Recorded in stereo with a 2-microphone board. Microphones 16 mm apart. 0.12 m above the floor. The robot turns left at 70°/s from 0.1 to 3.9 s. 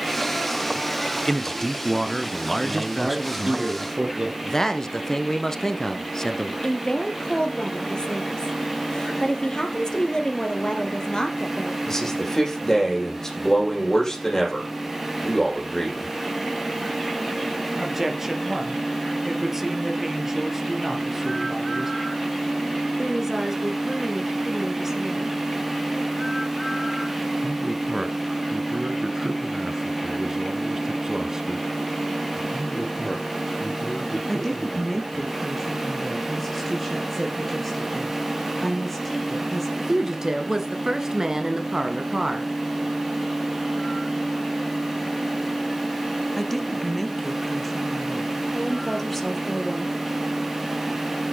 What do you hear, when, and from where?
1.3 s a man speaking: 20° left (ahead or behind), 1.3 m; by 3.6 s 15° right (ahead or behind), 1.3 m
2.6 s a man speaking: 25° left, 3 m; by 4.3 s 65° right, 3 m
4.4 s a man speaking: 35° left (ahead or behind), 1.3 m
6.6 s a woman speaking: 55° left (ahead or behind), 2.5 m
11.9 s a man speaking: 25° left (ahead or behind), 6.5 m
17.8 s a man speaking: 20° right (ahead or behind), 2.5 m
23.0 s a woman speaking: 15° right (ahead or behind), 1.8 m
27.4 s a man speaking: 25° right (ahead or behind), 1.5 m
32.5 s a man speaking: 45° left (ahead or behind), 2 m
34.3 s a woman speaking: 15° left (ahead or behind), 2.5 m
39.8 s a woman speaking: 25° right (ahead or behind), 1.3 m
46.4 s a woman speaking: 15° left (ahead or behind), 1.1 m
48.5 s a woman speaking: 15° left (ahead or behind), 3.5 m